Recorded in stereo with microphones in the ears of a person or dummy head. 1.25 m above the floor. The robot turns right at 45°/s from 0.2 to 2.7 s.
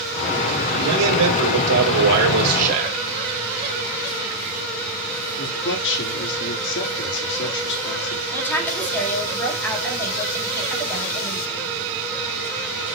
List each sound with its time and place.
0.8 s a man speaking: 125° right, 5 m; by 3.0 s 40° right, 5 m
5.4 s a man speaking: 65° left (ahead or behind), 3.5 m
8.3 s a woman speaking: 10° left (ahead or behind), 4.5 m